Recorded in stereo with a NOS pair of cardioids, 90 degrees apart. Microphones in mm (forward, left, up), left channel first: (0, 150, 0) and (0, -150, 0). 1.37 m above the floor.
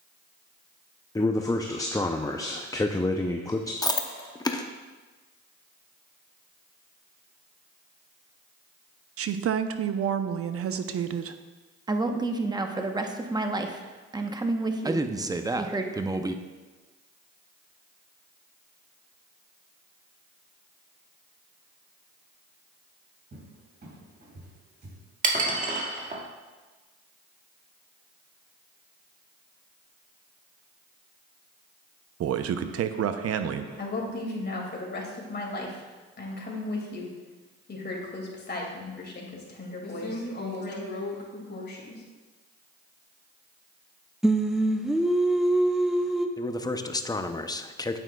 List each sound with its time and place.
1.1 s a man speaking: 10° left, 0.5 m
3.8 s chewing: 15° left, 0.7 m
9.2 s a woman speaking: 50° right, 0.7 m
11.9 s a woman speaking: 15° right, 0.9 m
14.8 s a man speaking: 10° right, 0.7 m
23.3 s a cupboard door: 35° right, 3.5 m
25.2 s dishes clattering: 25° right, 1.9 m
32.2 s a man speaking: 55° right, 0.7 m
33.8 s a woman speaking: 35° left, 2.5 m
39.8 s a woman speaking: 35° left, 3.5 m
44.2 s singing: straight ahead, 0.6 m
46.4 s a man speaking: 15° left, 0.6 m